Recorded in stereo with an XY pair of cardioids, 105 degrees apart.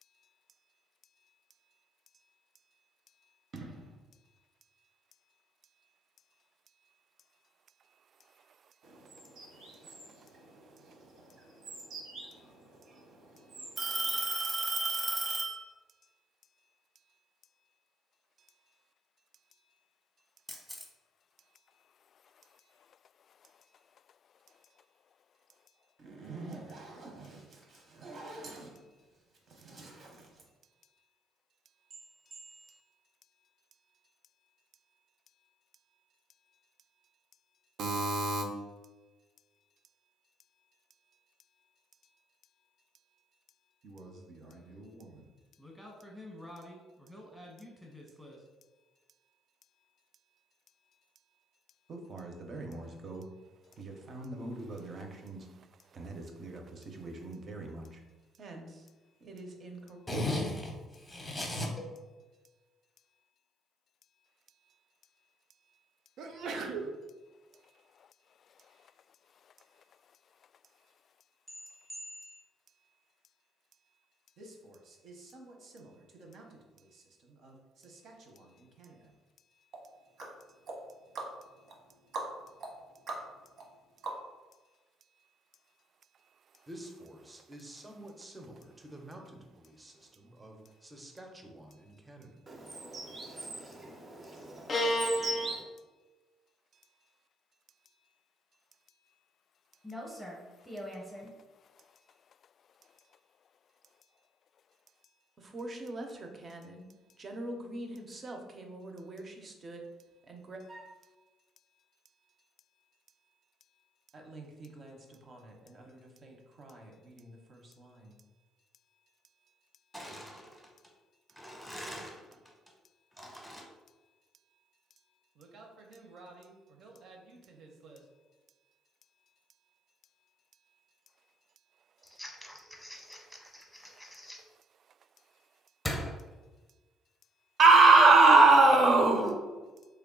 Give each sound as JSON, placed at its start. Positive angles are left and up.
{"t": 3.5, "sound": "an explosion", "azimuth_deg": -45, "distance_m": 0.7}
{"t": 8.8, "sound": "a bird", "azimuth_deg": -70, "distance_m": 0.8}
{"t": 13.8, "sound": "a phone ringing", "azimuth_deg": -40, "distance_m": 0.7}
{"t": 20.5, "sound": "a camera shutter", "azimuth_deg": 5, "distance_m": 0.9}
{"t": 26.0, "sound": "a zipper", "azimuth_deg": -50, "distance_m": 0.7}
{"t": 31.9, "sound": "a bell", "azimuth_deg": -55, "distance_m": 0.7}
{"t": 37.8, "sound": "a buzzer", "azimuth_deg": -60, "distance_m": 0.5}
{"t": 43.8, "sound": "a man speaking", "azimuth_deg": -65, "distance_m": 0.8}
{"t": 45.6, "sound": "a man speaking", "azimuth_deg": 0, "distance_m": 0.9}
{"t": 51.9, "sound": "a man speaking", "azimuth_deg": -45, "distance_m": 0.6}
{"t": 58.4, "sound": "a woman speaking", "azimuth_deg": -45, "distance_m": 0.6}
{"t": 60.1, "sound": "a zipper", "azimuth_deg": 15, "distance_m": 0.7}
{"t": 61.8, "sound": "a cowbell", "azimuth_deg": 15, "distance_m": 0.6}
{"t": 66.2, "sound": "a sneeze", "azimuth_deg": -70, "distance_m": 0.5}
{"t": 71.5, "sound": "a bell", "azimuth_deg": -15, "distance_m": 0.6}
{"t": 74.4, "sound": "a man speaking", "azimuth_deg": -65, "distance_m": 0.8}
{"t": 79.7, "sound": "ticking", "azimuth_deg": -65, "distance_m": 0.8}
{"t": 86.7, "sound": "a man speaking", "azimuth_deg": -20, "distance_m": 0.6}
{"t": 92.5, "sound": "a bird", "azimuth_deg": -30, "distance_m": 0.6}
{"t": 94.7, "sound": "a violin", "azimuth_deg": 45, "distance_m": 0.6}
{"t": 99.8, "sound": "a woman speaking", "azimuth_deg": 5, "distance_m": 0.8}
{"t": 105.4, "sound": "a woman speaking", "azimuth_deg": -35, "distance_m": 0.6}
{"t": 110.7, "sound": "a flute", "azimuth_deg": -40, "distance_m": 0.6}
{"t": 114.1, "sound": "a woman speaking", "azimuth_deg": -45, "distance_m": 0.7}
{"t": 119.9, "sound": "crushing", "azimuth_deg": -5, "distance_m": 0.9}
{"t": 125.3, "sound": "a man speaking", "azimuth_deg": -65, "distance_m": 0.7}
{"t": 132.0, "sound": "scissors", "azimuth_deg": 0, "distance_m": 0.9}
{"t": 135.8, "sound": "a door slam", "azimuth_deg": 5, "distance_m": 0.7}
{"t": 137.6, "sound": "a scream", "azimuth_deg": -50, "distance_m": 0.6}